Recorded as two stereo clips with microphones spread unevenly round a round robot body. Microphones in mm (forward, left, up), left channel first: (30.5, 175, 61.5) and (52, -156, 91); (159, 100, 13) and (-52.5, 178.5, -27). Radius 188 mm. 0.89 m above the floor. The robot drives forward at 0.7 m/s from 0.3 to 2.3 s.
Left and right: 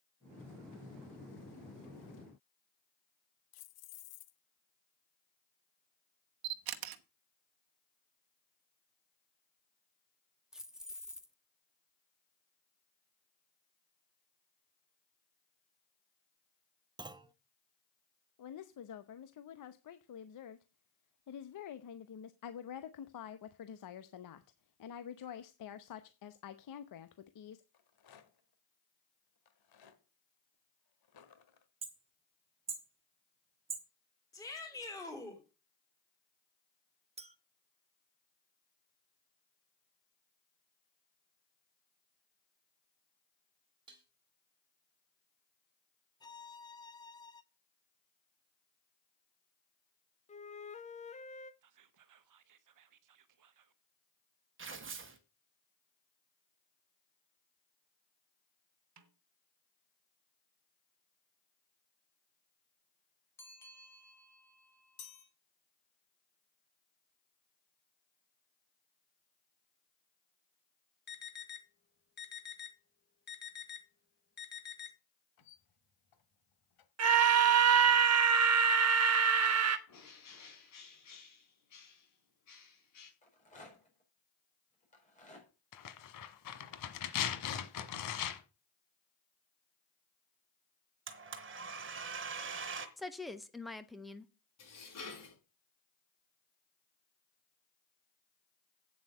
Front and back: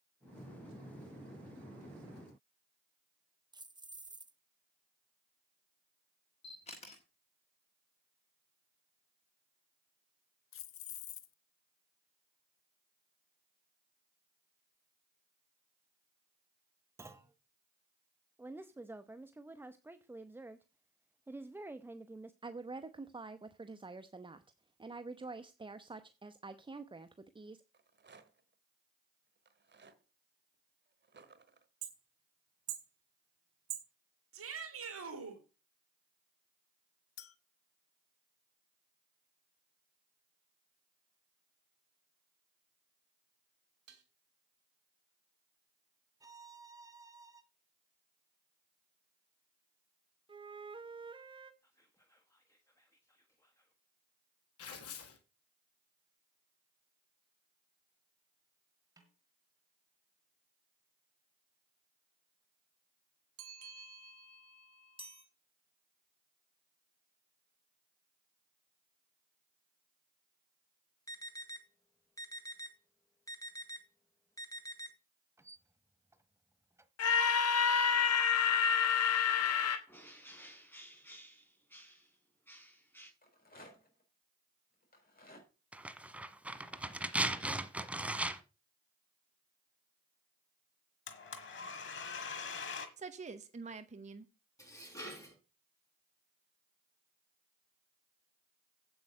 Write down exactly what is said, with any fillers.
When this was over, Mister Woodhouse gratefully observed, "It is very kind of you, Miss—" I would rather comply with her desires than not, and I rejoice they are such as I can grant with ease. Damn you! Such is, in my opinion,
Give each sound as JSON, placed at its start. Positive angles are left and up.
{"t": 3.5, "sound": "keys jangling", "azimuth_deg": 85, "distance_m": 0.8}
{"t": 6.4, "sound": "a camera shutter", "azimuth_deg": -95, "distance_m": 1.1}
{"t": 10.5, "sound": "keys jangling", "azimuth_deg": 0, "distance_m": 0.8}
{"t": 17.0, "sound": "a clunk", "azimuth_deg": -160, "distance_m": 0.7}
{"t": 18.4, "sound": "a woman speaking", "azimuth_deg": 85, "distance_m": 0.8}
{"t": 22.4, "sound": "a woman speaking", "azimuth_deg": 95, "distance_m": 0.9}
{"t": 27.7, "sound": "a rattle", "azimuth_deg": 120, "distance_m": 1.4}
{"t": 31.8, "sound": "hammering", "azimuth_deg": -160, "distance_m": 0.9}
{"t": 34.3, "sound": "a shout", "azimuth_deg": 170, "distance_m": 3.0}
{"t": 37.2, "sound": "a clink", "azimuth_deg": -15, "distance_m": 0.8}
{"t": 43.9, "sound": "dishes clattering", "azimuth_deg": -165, "distance_m": 1.6}
{"t": 46.2, "sound": "a violin", "azimuth_deg": 145, "distance_m": 0.9}
{"t": 50.3, "sound": "a flute", "azimuth_deg": 135, "distance_m": 0.9}
{"t": 51.6, "sound": "whispering", "azimuth_deg": -105, "distance_m": 1.1}
{"t": 54.6, "sound": "tearing paper", "azimuth_deg": -35, "distance_m": 1.9}
{"t": 59.0, "sound": "a snare drum", "azimuth_deg": -120, "distance_m": 0.9}
{"t": 63.4, "sound": "a bell", "azimuth_deg": 180, "distance_m": 1.5}
{"t": 65.0, "sound": "a chime", "azimuth_deg": 95, "distance_m": 7.5}
{"t": 71.1, "sound": "an alarm", "azimuth_deg": 60, "distance_m": 1.8}
{"t": 75.4, "sound": "a squeak", "azimuth_deg": 75, "distance_m": 1.3}
{"t": 77.0, "sound": "a scream", "azimuth_deg": -45, "distance_m": 1.0}
{"t": 79.9, "sound": "a bird", "azimuth_deg": 60, "distance_m": 4.0}
{"t": 83.2, "sound": "a rattle", "azimuth_deg": 30, "distance_m": 4.5}
{"t": 85.7, "sound": "tearing paper", "azimuth_deg": 70, "distance_m": 1.3}
{"t": 91.1, "sound": "a blender", "azimuth_deg": -40, "distance_m": 1.3}
{"t": 93.0, "sound": "a woman speaking", "azimuth_deg": 180, "distance_m": 0.7}
{"t": 94.6, "sound": "dishes clattering", "azimuth_deg": 55, "distance_m": 6.5}